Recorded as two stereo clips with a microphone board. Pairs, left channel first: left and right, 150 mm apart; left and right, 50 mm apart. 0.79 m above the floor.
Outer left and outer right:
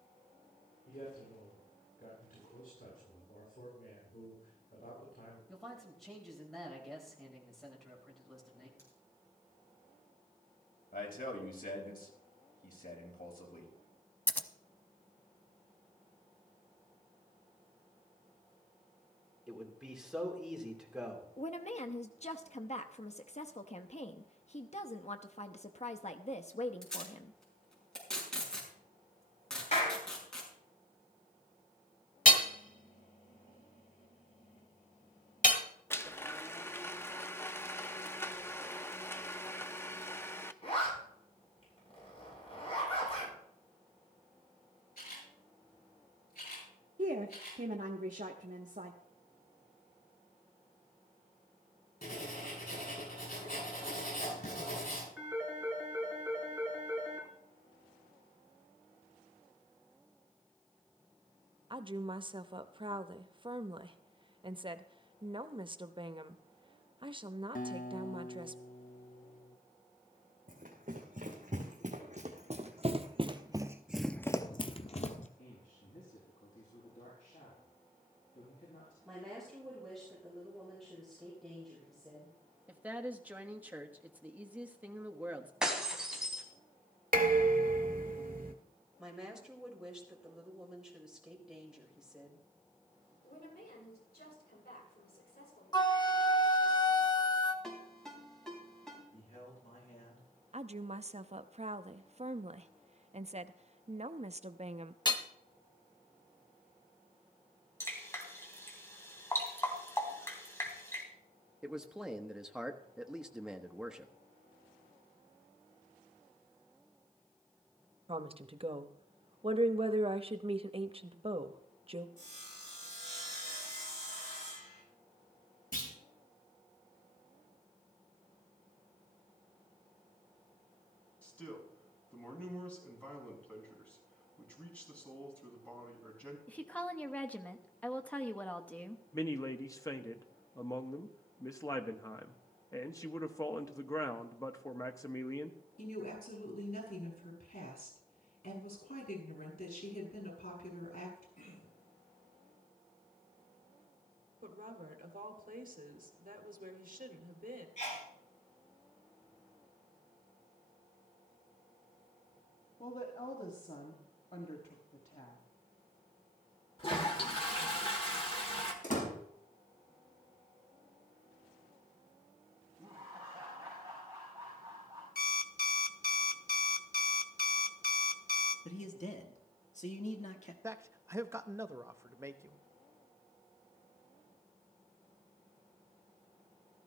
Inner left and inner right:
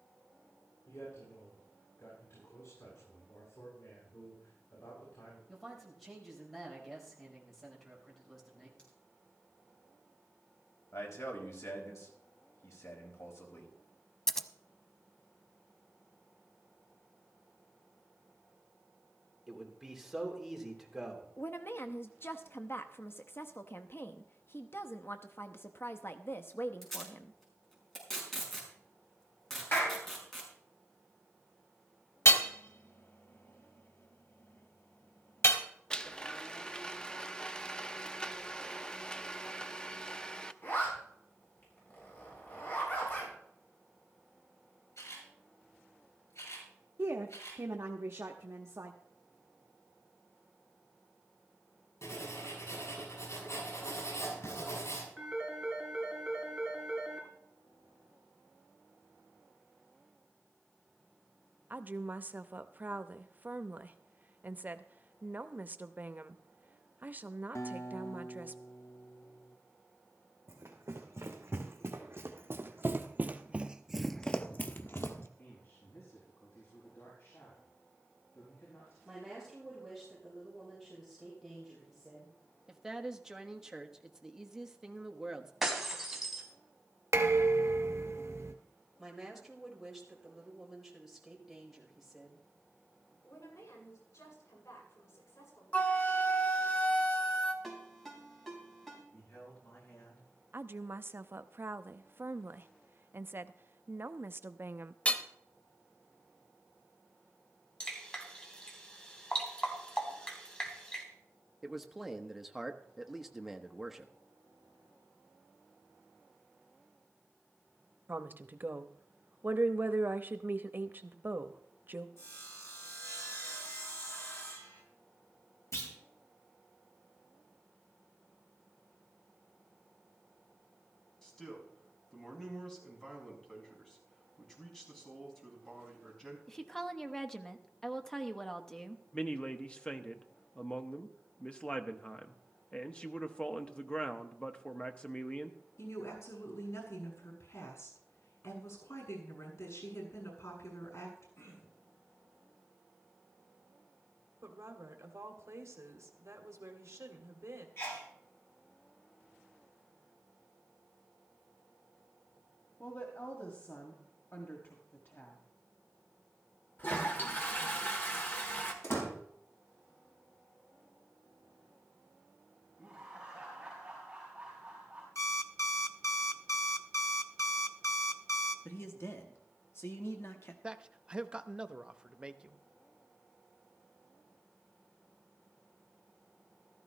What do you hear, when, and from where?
0.9 s a man speaking: 75° left (ahead or behind), 7.5 m
5.5 s a man speaking: centre (ahead or behind), 4 m
8.8 s a pop: 20° left (ahead or behind), 5 m
10.9 s a man speaking: 75° left (ahead or behind), 4.5 m
14.3 s scissors: 10° left (ahead or behind), 0.8 m
19.5 s a man speaking: 5° right (ahead or behind), 3 m
21.4 s a woman speaking: 50° left (ahead or behind), 0.8 m
26.8 s tape being pulled: 5° left (ahead or behind), 5.5 m
29.7 s a clap: 50° left (ahead or behind), 5 m
32.2 s hammering: 60° left (ahead or behind), 1.6 m
35.9 s a blender: 15° left (ahead or behind), 0.6 m
40.6 s a zipper: 45° left (ahead or behind), 8 m
45.0 s a camera shutter: 85° left, 7 m
47.0 s a woman speaking: 65° right (ahead or behind), 1.0 m
52.0 s writing: 80° left, 8.5 m
55.2 s a phone ringing: 10° right (ahead or behind), 6.5 m
61.7 s a woman speaking: 35° right (ahead or behind), 0.7 m
67.5 s a guitar: 65° left (ahead or behind), 1.0 m
70.5 s running footsteps: 60° right (ahead or behind), 3.5 m; by 75.3 s 55° left (ahead or behind), 1.3 m
75.4 s a man speaking: 60° left (ahead or behind), 5 m
79.0 s a woman speaking: centre (ahead or behind), 6.5 m
82.7 s a woman speaking: 10° right (ahead or behind), 1.3 m
85.6 s breaking glass: 5° right (ahead or behind), 3 m
87.1 s dishes clattering: 70° right (ahead or behind), 1.5 m
89.0 s a woman speaking: 5° right (ahead or behind), 4 m
93.2 s a woman speaking: 85° left, 8.5 m
95.7 s a flute: 30° left (ahead or behind), 1.4 m
97.6 s a ringtone: 5° left (ahead or behind), 5 m
99.1 s a man speaking: 55° left (ahead or behind), 9.5 m
100.5 s a woman speaking: 45° right (ahead or behind), 0.5 m
105.0 s hammering: 30° left (ahead or behind), 1.0 m
107.8 s dripping: 15° left (ahead or behind), 3 m
111.6 s a man speaking: 5° right (ahead or behind), 1.0 m
118.1 s a woman speaking: 40° right (ahead or behind), 0.8 m
122.2 s sawing: 60° left (ahead or behind), 7.5 m
125.7 s a clunk: 70° left (ahead or behind), 3.5 m
131.2 s a man speaking: 10° left (ahead or behind), 5.5 m
136.5 s a woman speaking: 10° left (ahead or behind), 1.0 m
139.1 s a man speaking: 20° left (ahead or behind), 1.0 m
145.8 s a woman speaking: 75° left (ahead or behind), 7 m
151.3 s throat clearing: 80° left, 9.5 m
154.4 s a woman speaking: 70° right (ahead or behind), 2 m
157.8 s a sneeze: 55° left (ahead or behind), 6.5 m
162.8 s a woman speaking: 50° left (ahead or behind), 1.9 m
166.8 s a toilet flushing: 40° left (ahead or behind), 2 m
168.8 s a door slam: 60° left (ahead or behind), 5 m
172.8 s laughter: 20° right (ahead or behind), 4.5 m
175.2 s an alarm clock: 80° left, 0.8 m
178.7 s a man speaking: 55° left (ahead or behind), 1.2 m
180.6 s a man speaking: 20° right (ahead or behind), 0.7 m